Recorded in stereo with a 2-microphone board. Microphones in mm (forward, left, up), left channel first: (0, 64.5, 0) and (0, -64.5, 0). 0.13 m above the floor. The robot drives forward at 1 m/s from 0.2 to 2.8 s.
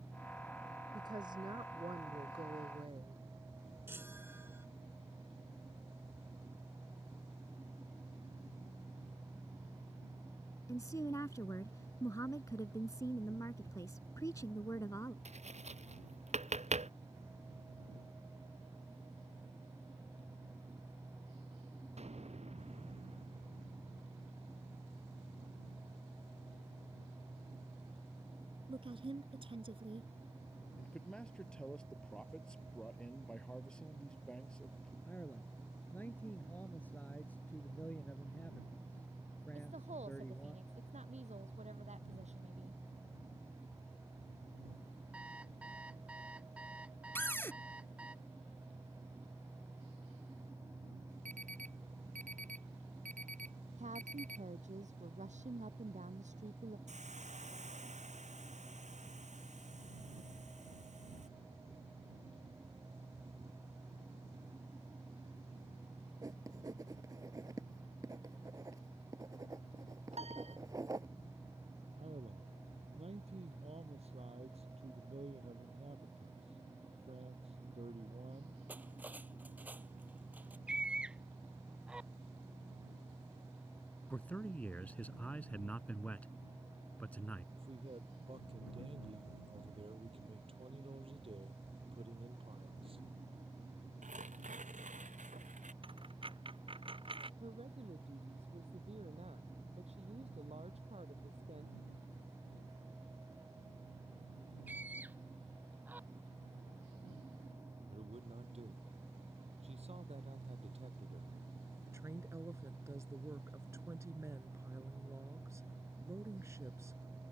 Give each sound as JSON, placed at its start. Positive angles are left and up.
{"t": 0.9, "sound": "a woman speaking", "side_deg": -35}
{"t": 3.9, "sound": "a chime", "side_deg": -20}
{"t": 10.7, "sound": "a woman speaking", "side_deg": 25}
{"t": 15.2, "sound": "tapping", "side_deg": -60}
{"t": 22.0, "sound": "an explosion", "side_deg": -55}
{"t": 28.7, "sound": "a woman speaking", "side_deg": -45}
{"t": 30.8, "sound": "a man speaking", "side_deg": 5}
{"t": 35.0, "sound": "a man speaking", "side_deg": 15}
{"t": 39.5, "sound": "a woman speaking", "side_deg": -65}
{"t": 45.1, "sound": "an alarm clock", "side_deg": -10}
{"t": 47.1, "sound": "a cupboard door", "side_deg": 15}
{"t": 51.2, "sound": "an alarm", "side_deg": -75}
{"t": 53.8, "sound": "a woman speaking", "side_deg": -70}
{"t": 56.9, "sound": "a hiss", "side_deg": -65}
{"t": 66.2, "sound": "writing", "side_deg": -30}
{"t": 70.1, "sound": "a piano", "side_deg": -55}
{"t": 72.0, "sound": "a man speaking", "side_deg": -55}
{"t": 78.7, "sound": "cutlery clinking", "side_deg": -15}
{"t": 80.7, "sound": "a scream", "side_deg": -10}
{"t": 84.1, "sound": "a man speaking", "side_deg": 10}
{"t": 87.6, "sound": "a man speaking", "side_deg": -45}
{"t": 94.0, "sound": "tearing paper", "side_deg": -75}
{"t": 95.8, "sound": "a dropped coin", "side_deg": -45}
{"t": 97.4, "sound": "a woman speaking", "side_deg": -55}
{"t": 104.7, "sound": "a scream", "side_deg": -15}
{"t": 107.9, "sound": "a man speaking", "side_deg": -55}
{"t": 111.9, "sound": "a woman speaking", "side_deg": -25}